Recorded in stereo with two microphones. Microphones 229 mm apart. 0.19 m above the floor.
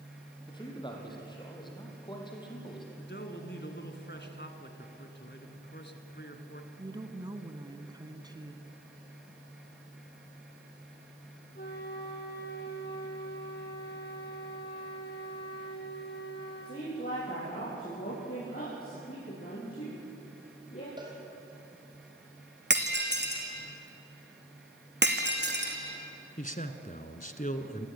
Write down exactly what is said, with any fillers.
The truth about business, y'all, is not quite so simple, is it? The dough will need a little fresh hop liquor for it to make in the course of three or four. You don't know when I'm coming to you. Seems like I ought to woke him up so he could come too. Yeah. He sat down, still in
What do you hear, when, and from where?
0.5 s a man speaking: 20° left (ahead or behind), 5.5 m
3.0 s a man speaking: 50° left (ahead or behind), 2.5 m
6.8 s a woman speaking: 20° right (ahead or behind), 1.5 m
11.6 s a flute: 50° left (ahead or behind), 2.5 m
16.6 s a woman speaking: 40° left (ahead or behind), 7 m
21.0 s a cowbell: 20° right (ahead or behind), 6 m
22.7 s breaking glass: 50° right (ahead or behind), 2.5 m
26.4 s a man speaking: 35° left (ahead or behind), 1.7 m